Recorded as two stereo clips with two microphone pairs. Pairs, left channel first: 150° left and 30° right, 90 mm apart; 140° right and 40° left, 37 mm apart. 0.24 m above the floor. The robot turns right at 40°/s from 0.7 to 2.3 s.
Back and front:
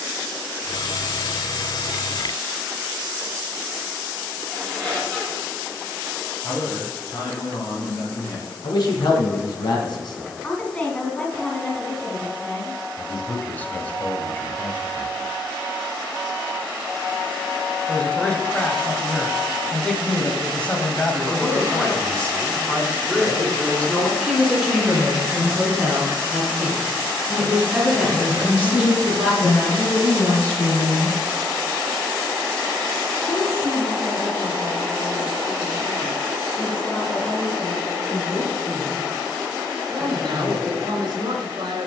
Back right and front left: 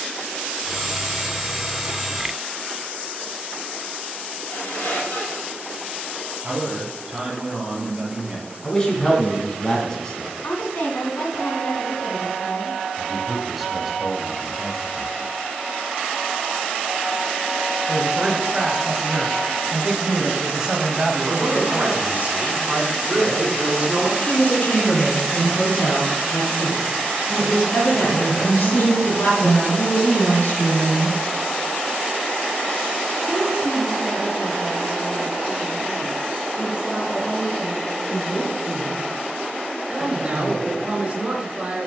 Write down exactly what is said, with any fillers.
I wish you'd help me with these rabbits and stuff. All the same, I would like to have another look at it, okay? You put this stress forward on the head. There's a great crack up here. I think we need it with something about it. What is that? I'm really no He was a chambermaid in the hotel last week. It was evidently conceived to black and white really wants to know. Right now, the problem is not fire.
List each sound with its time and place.
4.5 s a squeak: 125° right, 3 m
6.4 s a man speaking: 120° left, 1.6 m
8.6 s a man speaking: 160° left, 2 m
10.4 s a woman speaking: 135° right, 1.8 m
13.0 s a man speaking: 125° left, 0.9 m
17.9 s a man speaking: 85° left, 1.0 m
21.2 s a man speaking: 80° left, 2 m
24.2 s a woman speaking: 105° right, 2.5 m
28.5 s a woman speaking: 145° right, 2 m
33.2 s a woman speaking: 90° left, 2.5 m
38.1 s a woman speaking: 75° right, 1.1 m
39.9 s a man speaking: 15° right, 2.5 m